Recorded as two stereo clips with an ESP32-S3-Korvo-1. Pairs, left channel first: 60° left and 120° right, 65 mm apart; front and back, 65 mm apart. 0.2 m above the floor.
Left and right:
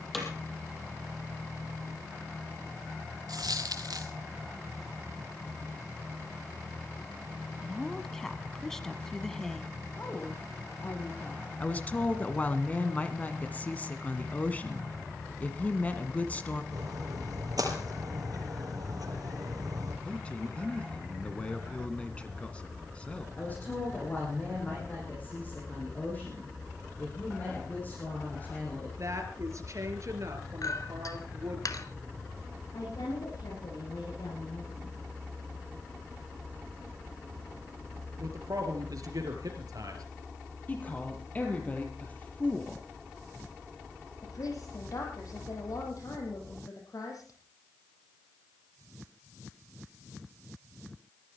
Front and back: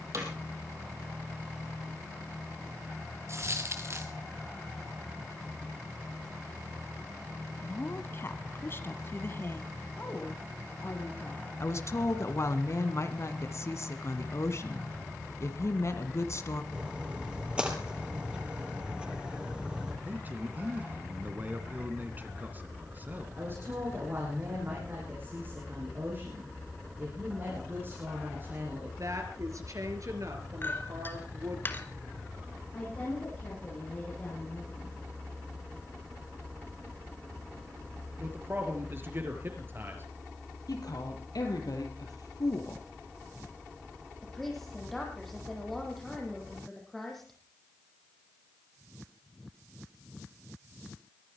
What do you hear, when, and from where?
0.1 s hammering: 145° left, 4.5 m
3.3 s a dropped coin: 135° right, 1.2 m
7.6 s a woman speaking: 20° right, 1.2 m
10.0 s a woman speaking: 30° left, 1.7 m
11.6 s a woman speaking: 5° left, 1.5 m
16.7 s a splash: 105° right, 4 m
20.1 s a man speaking: 125° left, 2 m
23.4 s a woman speaking: 125° left, 8 m
29.0 s a woman speaking: 150° right, 4 m
30.6 s a clink: 50° left, 1.3 m
32.7 s a woman speaking: 55° left, 9 m
38.2 s a man speaking: 130° right, 4 m
40.7 s a woman speaking: 5° right, 4.5 m
44.2 s a woman speaking: 85° left, 6 m